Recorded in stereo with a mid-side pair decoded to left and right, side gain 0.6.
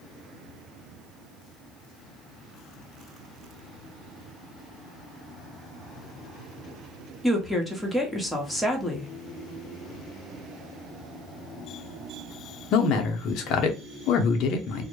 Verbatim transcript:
You appear to forget yourself, sadly. No matter who's got it, or who did it, mind.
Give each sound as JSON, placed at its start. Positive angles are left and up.
{"t": 7.2, "sound": "a woman speaking", "azimuth_deg": 10, "distance_m": 0.9}
{"t": 12.7, "sound": "a man speaking", "azimuth_deg": 60, "distance_m": 0.7}